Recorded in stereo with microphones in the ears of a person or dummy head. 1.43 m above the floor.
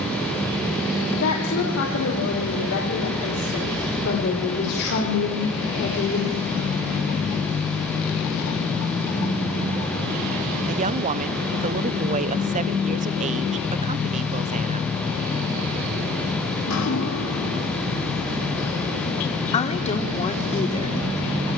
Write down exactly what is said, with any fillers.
That two o'clock in the morning when the record efforts for the biggest trumpeting heavy. A young woman with a little boy of seven years of age accompanied Rosanna. I don't want either.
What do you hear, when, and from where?
1.1 s a woman speaking: 75° left (ahead or behind), 5.5 m
4.0 s a woman speaking: 60° left (ahead or behind), 5 m
10.7 s a woman speaking: 40° right (ahead or behind), 0.8 m
16.6 s dripping: 85° left, 3.5 m
19.5 s a woman speaking: 35° left (ahead or behind), 3 m